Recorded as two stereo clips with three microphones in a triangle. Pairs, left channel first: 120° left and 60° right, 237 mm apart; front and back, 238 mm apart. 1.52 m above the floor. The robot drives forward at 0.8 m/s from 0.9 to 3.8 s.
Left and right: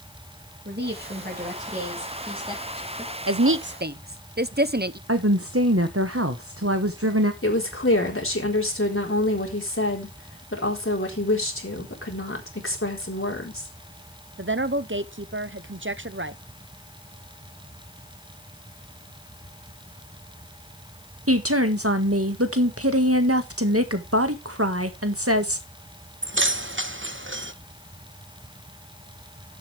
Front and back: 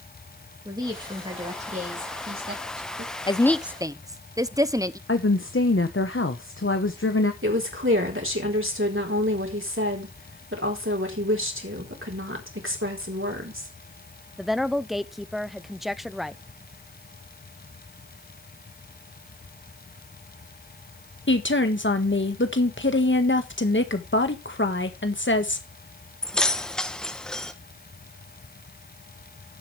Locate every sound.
0.7 s a woman speaking: 105° right, 2.5 m; by 3.2 s 135° right, 3.5 m
3.3 s a woman speaking: 70° right, 0.8 m; by 5.0 s 105° right, 0.8 m
5.1 s a woman speaking: 35° right, 1.2 m
7.4 s a woman speaking: 150° left, 4 m
14.4 s a woman speaking: 90° right, 0.7 m
21.3 s a woman speaking: 40° right, 1.7 m
26.2 s keys jangling: 85° right, 1.0 m